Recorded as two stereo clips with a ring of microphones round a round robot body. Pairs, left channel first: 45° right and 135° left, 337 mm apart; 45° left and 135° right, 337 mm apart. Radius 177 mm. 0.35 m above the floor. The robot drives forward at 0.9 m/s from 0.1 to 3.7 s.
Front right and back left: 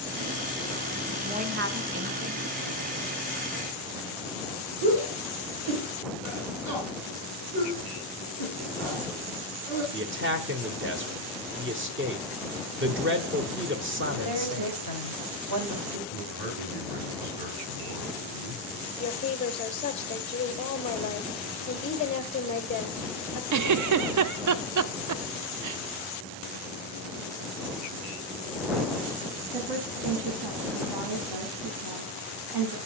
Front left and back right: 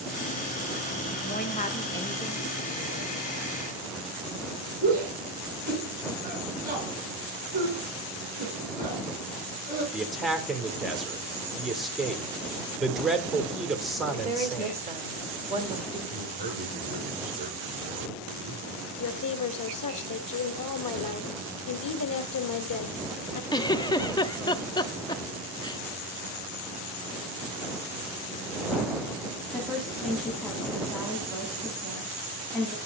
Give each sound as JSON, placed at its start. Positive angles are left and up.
{"t": 1.2, "sound": "a woman speaking", "azimuth_deg": 75, "distance_m": 1.3}
{"t": 4.8, "sound": "a shout", "azimuth_deg": 160, "distance_m": 5.5}
{"t": 9.9, "sound": "a man speaking", "azimuth_deg": 135, "distance_m": 1.7}
{"t": 14.1, "sound": "a woman speaking", "azimuth_deg": 155, "distance_m": 3.0}
{"t": 16.1, "sound": "a man speaking", "azimuth_deg": 160, "distance_m": 6.0}
{"t": 19.0, "sound": "a woman speaking", "azimuth_deg": 25, "distance_m": 1.6}
{"t": 23.5, "sound": "a giggle", "azimuth_deg": 120, "distance_m": 0.6}
{"t": 29.5, "sound": "a woman speaking", "azimuth_deg": 130, "distance_m": 3.0}